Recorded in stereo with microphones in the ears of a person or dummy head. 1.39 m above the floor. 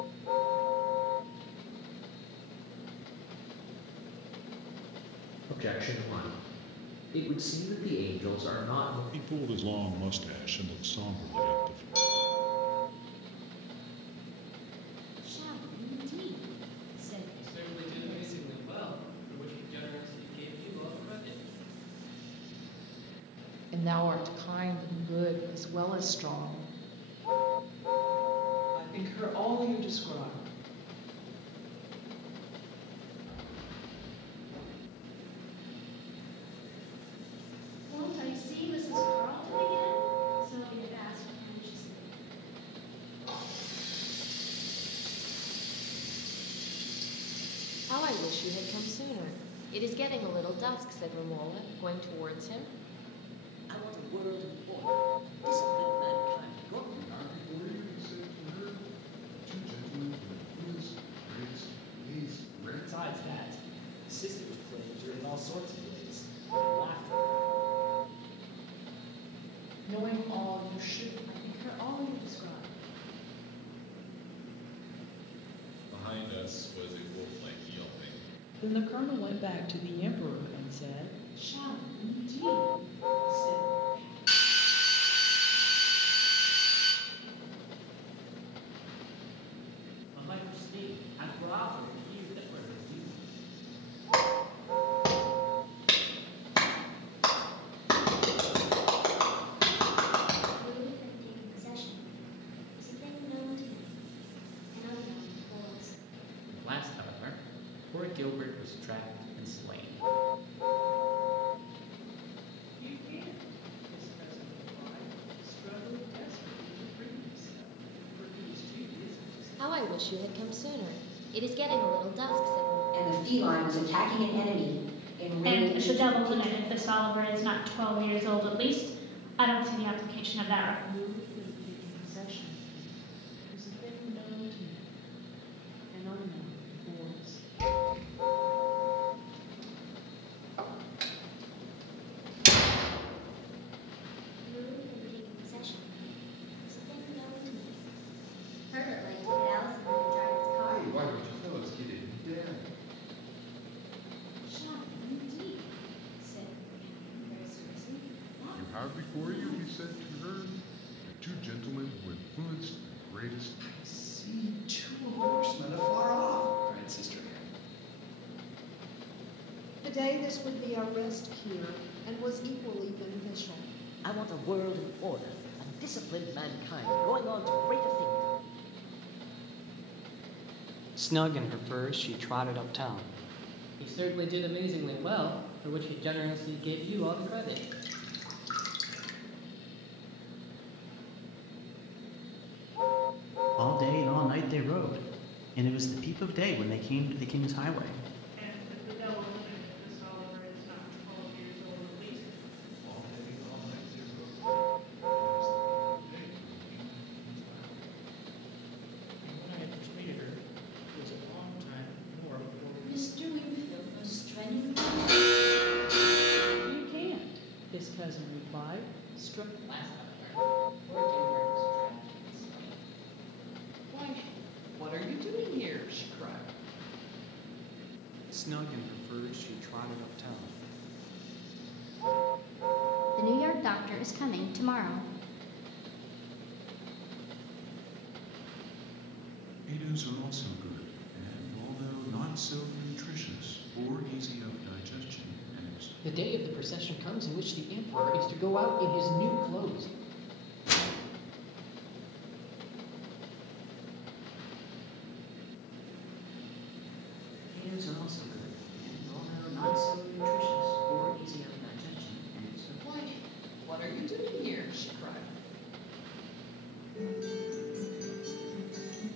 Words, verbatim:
Objection one. It would seem that the angels are not more... He pulled his long mustache and looked somberly at the floor. Shallow indeed, said he. Certainly did amazingly well, for which we generously gave you all the credit. And thou art kind and good as well as strong. I concur all you describe. Won't I see Missus Carlton again? Sylvia asked anxiously. How I wish you had come sooner. It is getting a little dusk, said Romola, going towards him. I want a world in order. Discipline mankind. Gordon. Happy morning, said to her. The two gentlemen were influenced, praised, hazed, ran. Besides that, the sisters plagued her in all sorts of ways. They laughed at her. Knowing all you should, I concur all you describe. Behind us was a wolf-like yelping. Then the colonel went back to the emperor and said, Shall indeed, said A mighty state, and for often it appears that we're doomed. The belief in taking possession of him is a thing known to many, and unknown to mortals. At last, however, poor Gilbert was trapped and slain. You can't, his cousin replied, struggling desperately to free himself, for he was too busy to speak. How I wish you had come sooner. It is getting a little dusk, said... And the feline was attacking an enemy. In and it's a double tonight if this Oliver is not twelve years old at least. I don't see the application of that. The belief in taking possession of him is a thing known to many, and unknown to mortals. The belief in taking possession of him is a thing known to many. Herbert liked to hit Allison when they drive his car. Hey, why don't you fellas get in bed? Shall indeed, said Catherine very seriously. That you have before you, he said to her, the two gentlemen who influenced the greatest. I see two of the horsemen afar off, cried Sister Anne. Today this would be a rest cure, and was equally beneficial. I want a world in order, a disciplined mankind going on to greater things. Snug in her furs, she trotted uptown. He certainly did amazingly well, for which he generously gave you all the credit. All day and all night they rode, and it was the peep of day when they came to the King's Highway. And it's a double tonight if this Oliver is not twelve years old at least. All day and all night they rode, and it was the peep of day when they came to the King's Highway. And when I had persuaded her, it was a long time more before... Mister Wingfield was strenuous. You can't, his cousin replied. Struck last, however, poor Gilbert was trapped and slain. Why, what are you doing here? She cried. Snug in her furs, she trotted uptown. The New York doctor is coming tomorrow. Potatoes are also good, and although not so nutritious or easy of digestion as... The day of the procession comes in which the emperor is to go out in his new clothes. Potatoes are also good, and although not so nutritious or easy of digestion as... Why, what are you doing here? She cried.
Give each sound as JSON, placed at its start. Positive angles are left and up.
{"t": 5.5, "sound": "a man speaking", "side_deg": 65, "distance_m": 0.8}
{"t": 9.1, "sound": "a man speaking", "side_deg": -40, "distance_m": 0.5}
{"t": 11.9, "sound": "a bell", "side_deg": 60, "distance_m": 3.5}
{"t": 15.2, "sound": "a woman speaking", "side_deg": -40, "distance_m": 0.7}
{"t": 17.4, "sound": "a man speaking", "side_deg": 70, "distance_m": 2.5}
{"t": 23.7, "sound": "a woman speaking", "side_deg": -65, "distance_m": 0.7}
{"t": 28.7, "sound": "a woman speaking", "side_deg": 55, "distance_m": 3.0}
{"t": 33.3, "sound": "a thud", "side_deg": 45, "distance_m": 3.5}
{"t": 37.9, "sound": "a woman speaking", "side_deg": 40, "distance_m": 1.9}
{"t": 43.2, "sound": "a running tap", "side_deg": 50, "distance_m": 3.0}
{"t": 47.9, "sound": "a woman speaking", "side_deg": 55, "distance_m": 0.7}
{"t": 53.7, "sound": "a man speaking", "side_deg": -85, "distance_m": 0.9}
{"t": 56.9, "sound": "a man speaking", "side_deg": 30, "distance_m": 1.9}
{"t": 62.9, "sound": "a man speaking", "side_deg": 30, "distance_m": 1.1}
{"t": 69.8, "sound": "a woman speaking", "side_deg": 20, "distance_m": 3.0}
{"t": 71.3, "sound": "a woman speaking", "side_deg": 60, "distance_m": 0.6}
{"t": 75.9, "sound": "a man speaking", "side_deg": 70, "distance_m": 1.3}
{"t": 78.6, "sound": "a woman speaking", "side_deg": 35, "distance_m": 0.9}
{"t": 81.4, "sound": "a woman speaking", "side_deg": 60, "distance_m": 2.5}
{"t": 84.3, "sound": "a drill", "side_deg": 85, "distance_m": 3.0}
{"t": 90.2, "sound": "a man speaking", "side_deg": -55, "distance_m": 1.1}
{"t": 94.1, "sound": "a clap", "side_deg": 20, "distance_m": 1.2}
{"t": 100.6, "sound": "a woman speaking", "side_deg": 55, "distance_m": 3.0}
{"t": 106.5, "sound": "a man speaking", "side_deg": -65, "distance_m": 0.8}
{"t": 112.8, "sound": "a woman speaking", "side_deg": 10, "distance_m": 2.5}
{"t": 119.6, "sound": "a woman speaking", "side_deg": -30, "distance_m": 0.7}
{"t": 122.9, "sound": "a woman speaking", "side_deg": 30, "distance_m": 3.0}
{"t": 125.5, "sound": "a woman speaking", "side_deg": -30, "distance_m": 1.2}
{"t": 130.8, "sound": "a woman speaking", "side_deg": 5, "distance_m": 0.9}
{"t": 137.6, "sound": "a door slam", "side_deg": -45, "distance_m": 0.7}
{"t": 144.4, "sound": "a woman speaking", "side_deg": 35, "distance_m": 1.7}
{"t": 148.7, "sound": "a woman speaking", "side_deg": 65, "distance_m": 2.0}
{"t": 150.7, "sound": "a woman speaking", "side_deg": -50, "distance_m": 1.4}
{"t": 154.4, "sound": "a woman speaking", "side_deg": 50, "distance_m": 2.0}
{"t": 158.6, "sound": "a man speaking", "side_deg": 5, "distance_m": 0.5}
{"t": 163.6, "sound": "a man speaking", "side_deg": 70, "distance_m": 1.7}
{"t": 169.8, "sound": "a woman speaking", "side_deg": 20, "distance_m": 0.9}
{"t": 174.0, "sound": "a man speaking", "side_deg": 20, "distance_m": 0.5}
{"t": 181.0, "sound": "a man speaking", "side_deg": 0, "distance_m": 0.5}
{"t": 183.8, "sound": "a man speaking", "side_deg": -30, "distance_m": 0.7}
{"t": 187.6, "sound": "dripping", "side_deg": 20, "distance_m": 0.8}
{"t": 193.6, "sound": "a man speaking", "side_deg": 50, "distance_m": 0.5}
{"t": 198.4, "sound": "a woman speaking", "side_deg": -40, "distance_m": 1.6}
{"t": 202.8, "sound": "a man speaking", "side_deg": 45, "distance_m": 2.5}
{"t": 209.2, "sound": "a man speaking", "side_deg": 60, "distance_m": 1.2}
{"t": 212.8, "sound": "a woman speaking", "side_deg": 30, "distance_m": 3.5}
{"t": 214.8, "sound": "an alarm", "side_deg": 35, "distance_m": 3.0}
{"t": 216.7, "sound": "a woman speaking", "side_deg": -20, "distance_m": 0.5}
{"t": 219.5, "sound": "a man speaking", "side_deg": 30, "distance_m": 1.9}
{"t": 223.9, "sound": "a woman speaking", "side_deg": -15, "distance_m": 1.0}
{"t": 228.3, "sound": "a man speaking", "side_deg": -60, "distance_m": 0.5}
{"t": 233.2, "sound": "a woman speaking", "side_deg": 45, "distance_m": 0.5}
{"t": 239.7, "sound": "a man speaking", "side_deg": -75, "distance_m": 0.9}
{"t": 246.0, "sound": "a man speaking", "side_deg": 25, "distance_m": 1.1}
{"t": 250.7, "sound": "a whoosh", "side_deg": 75, "distance_m": 0.7}
{"t": 257.5, "sound": "a man speaking", "side_deg": 15, "distance_m": 1.3}
{"t": 262.8, "sound": "a woman speaking", "side_deg": 20, "distance_m": 1.6}
{"t": 266.9, "sound": "a guitar", "side_deg": -5, "distance_m": 2.5}